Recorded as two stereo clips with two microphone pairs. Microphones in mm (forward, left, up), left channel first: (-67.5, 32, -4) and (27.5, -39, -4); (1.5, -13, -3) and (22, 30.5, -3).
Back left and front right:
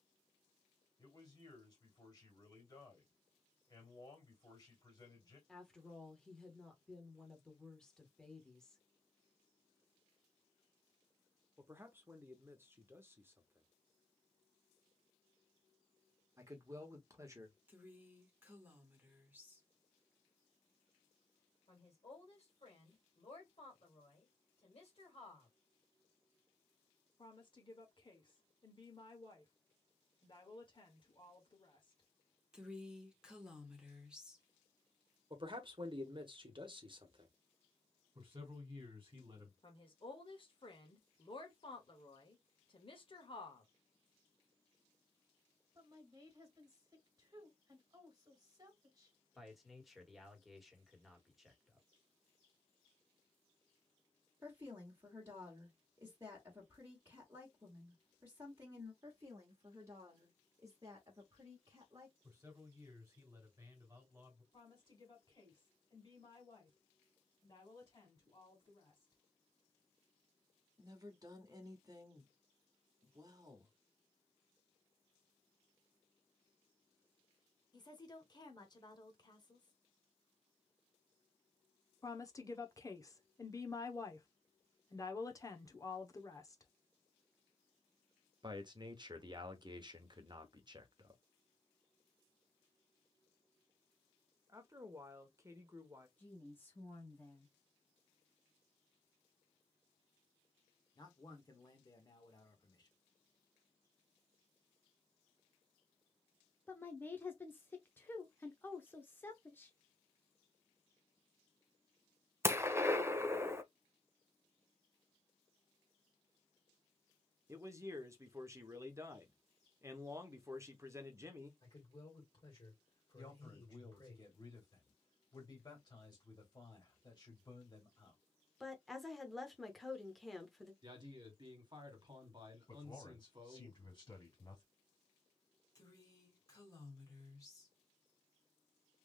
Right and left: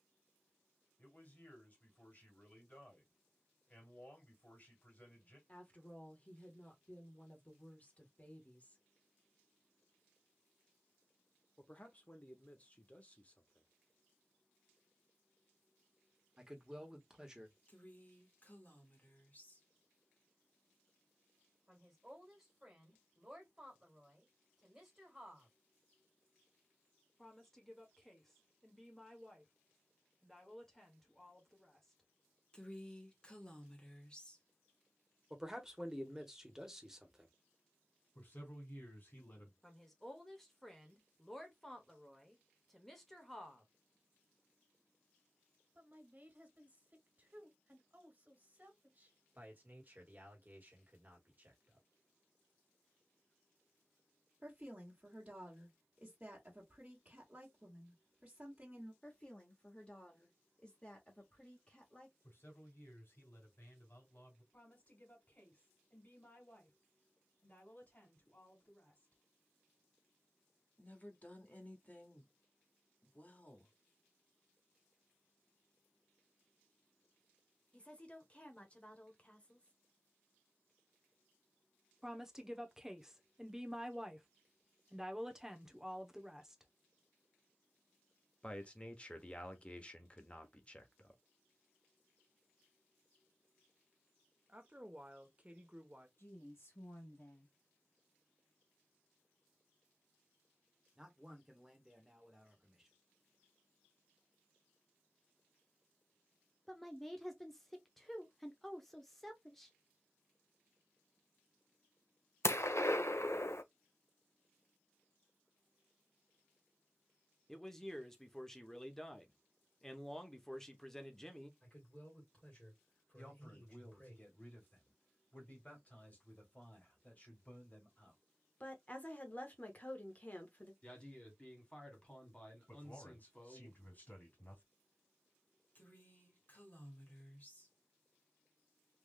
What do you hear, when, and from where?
1.0 s a man speaking: 165° right, 2.5 m
5.5 s a woman speaking: 140° right, 1.2 m
11.6 s a man speaking: 90° right, 0.8 m
16.4 s a man speaking: straight ahead, 1.2 m
17.7 s a woman speaking: 100° right, 1.3 m
21.7 s a woman speaking: 145° left, 1.9 m
27.2 s a woman speaking: 160° left, 1.6 m
32.5 s a woman speaking: 105° right, 0.9 m
35.3 s a man speaking: 10° right, 1.1 m
38.1 s a man speaking: 80° right, 1.8 m
39.6 s a woman speaking: 160° left, 1.4 m
45.8 s a woman speaking: 15° left, 1.8 m
49.4 s a man speaking: 50° left, 1.5 m
54.4 s a woman speaking: 15° left, 1.5 m
59.0 s a woman speaking: 70° right, 1.2 m
62.2 s a man speaking: 100° right, 2.5 m
64.5 s a woman speaking: 160° right, 2.5 m
70.8 s a woman speaking: 80° right, 1.2 m
77.7 s a woman speaking: 175° right, 1.2 m
82.0 s a woman speaking: 130° left, 0.8 m
88.4 s a man speaking: 60° right, 0.9 m
94.5 s a woman speaking: 20° left, 1.0 m
96.2 s a woman speaking: 145° right, 2 m
101.0 s a man speaking: 140° left, 1.3 m
106.7 s a woman speaking: 165° left, 0.7 m
112.4 s a gunshot: 105° right, 0.6 m
117.5 s a man speaking: 45° right, 0.8 m
121.6 s a man speaking: straight behind, 2 m
123.2 s a man speaking: 170° right, 2.5 m
128.6 s a woman speaking: 130° right, 0.9 m
130.8 s a man speaking: 60° right, 1.7 m
132.7 s a man speaking: 165° right, 2.5 m
135.8 s a woman speaking: 160° right, 2.5 m